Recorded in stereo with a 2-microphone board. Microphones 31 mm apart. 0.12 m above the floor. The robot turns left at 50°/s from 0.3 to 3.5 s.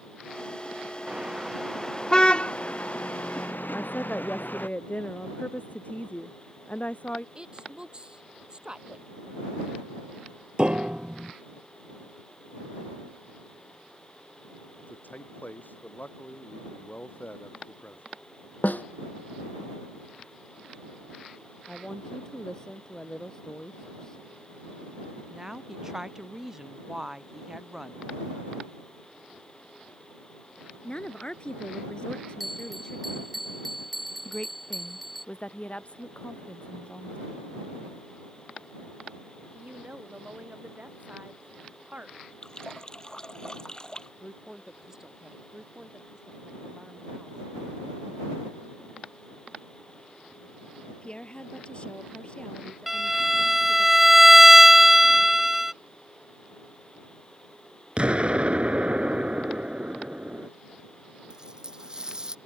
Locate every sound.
1.1 s a car horn: 30° right (ahead or behind); by 4.7 s 85° left
3.7 s a woman speaking: 55° left (ahead or behind)
7.3 s a woman speaking: 30° right (ahead or behind)
10.6 s a piano: 30° right (ahead or behind)
14.8 s a man speaking: 80° left
18.6 s a snare drum: 65° left (ahead or behind)
21.7 s a woman speaking: 20° left (ahead or behind)
25.3 s a woman speaking: 15° right (ahead or behind)
30.8 s a woman speaking: 30° left (ahead or behind)
32.4 s a bell: centre (ahead or behind)
34.2 s a woman speaking: 40° left (ahead or behind)
39.5 s a woman speaking: 50° right (ahead or behind)
42.4 s a running tap: 25° left (ahead or behind)
44.2 s a woman speaking: 15° right (ahead or behind)
45.5 s a woman speaking: 25° right (ahead or behind)
51.0 s a woman speaking: 35° left (ahead or behind)
52.9 s a violin: 5° right (ahead or behind)
58.0 s an explosion: 35° right (ahead or behind)
61.3 s a running tap: 25° right (ahead or behind)